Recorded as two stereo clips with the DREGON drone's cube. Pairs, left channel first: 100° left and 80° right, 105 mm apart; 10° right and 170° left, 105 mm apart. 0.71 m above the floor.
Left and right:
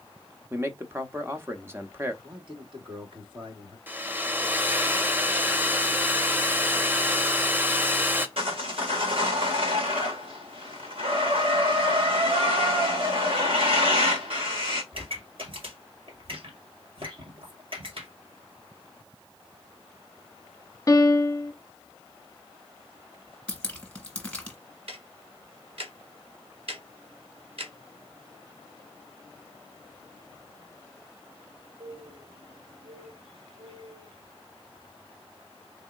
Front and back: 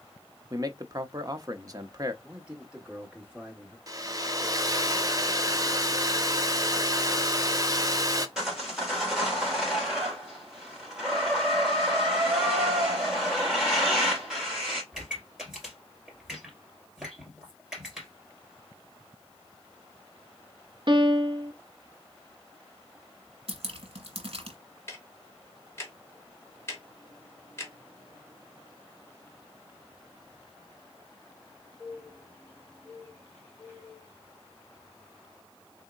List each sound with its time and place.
0.5 s a man speaking: 140° right, 0.8 m
2.2 s a man speaking: 110° right, 1.7 m
3.9 s a hair dryer: 145° right, 0.6 m
8.4 s sawing: 105° right, 2.5 m
14.9 s a pop: 105° right, 2.5 m
20.9 s a piano: 145° left, 0.6 m
23.5 s dripping: straight behind, 1.2 m
24.9 s ticking: 75° right, 1.3 m
31.8 s a bird: 85° right, 2.5 m